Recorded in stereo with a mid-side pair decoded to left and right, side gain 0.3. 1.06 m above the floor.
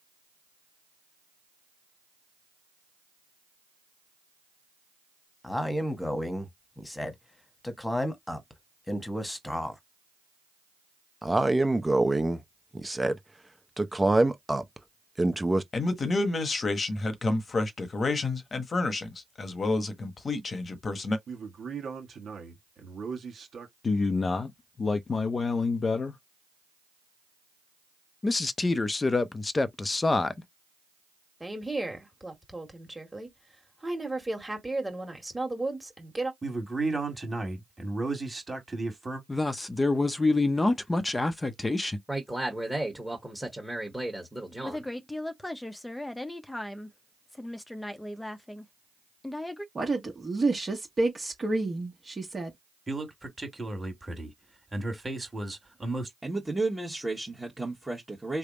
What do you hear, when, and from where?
5.4 s a man speaking: 20° left, 1.2 m
11.2 s a man speaking: 10° right, 0.8 m
15.7 s a man speaking: 60° left, 1.0 m
21.3 s a man speaking: 65° right, 1.4 m
23.8 s a man speaking: 55° left, 0.6 m
28.2 s a man speaking: 40° left, 0.6 m
31.4 s a woman speaking: 10° right, 1.6 m
36.4 s a man speaking: 20° right, 1.8 m
39.3 s a man speaking: 35° left, 0.7 m
42.1 s a man speaking: straight ahead, 1.3 m
44.6 s a woman speaking: 25° left, 0.8 m
49.8 s a woman speaking: 35° right, 1.3 m
52.9 s a man speaking: 20° right, 1.8 m
56.2 s a man speaking: 5° right, 1.2 m